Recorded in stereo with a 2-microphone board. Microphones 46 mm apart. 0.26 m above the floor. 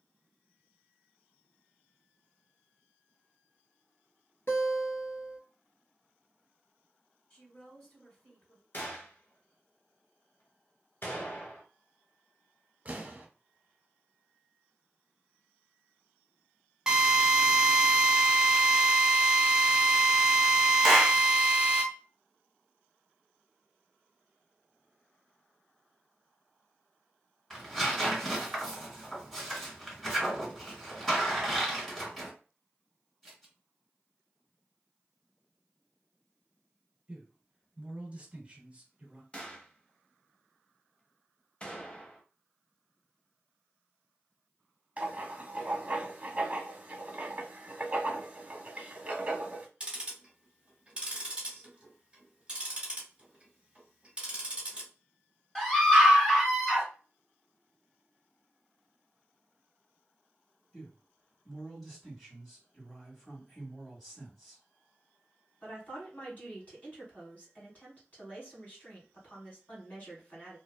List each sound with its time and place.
4.5 s a guitar: 55° left (ahead or behind), 1.0 m
7.3 s a woman speaking: 30° left (ahead or behind), 1.3 m
8.7 s a gunshot: 55° left (ahead or behind), 0.9 m
12.8 s an explosion: 35° right (ahead or behind), 0.7 m
16.9 s a drill: 15° right (ahead or behind), 0.9 m
20.8 s a clap: 10° left (ahead or behind), 1.1 m
27.5 s tearing paper: 5° left (ahead or behind), 1.8 m
33.2 s scissors: 5° left (ahead or behind), 1.8 m
37.1 s a man speaking: 25° right (ahead or behind), 1.2 m
39.3 s a gunshot: 20° left (ahead or behind), 0.5 m
45.0 s writing: 30° right (ahead or behind), 0.7 m
49.8 s ticking: 20° right (ahead or behind), 1.7 m
55.5 s a scream: 10° left (ahead or behind), 1.3 m
60.7 s a man speaking: 5° left (ahead or behind), 1.8 m
65.6 s a woman speaking: 30° left (ahead or behind), 2.0 m